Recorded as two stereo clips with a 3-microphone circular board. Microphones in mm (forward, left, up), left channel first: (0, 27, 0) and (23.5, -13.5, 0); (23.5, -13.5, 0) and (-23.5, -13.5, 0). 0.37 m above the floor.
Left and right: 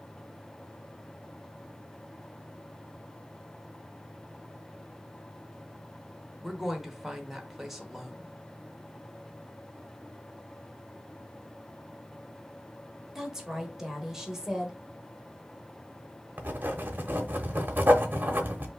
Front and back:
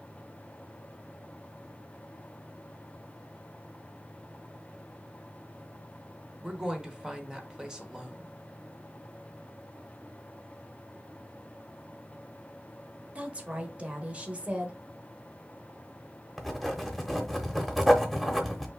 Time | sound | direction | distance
6.4 | a woman speaking | 135° right | 0.9 m
13.2 | a woman speaking | 135° right | 1.2 m
16.4 | writing | 90° right | 0.9 m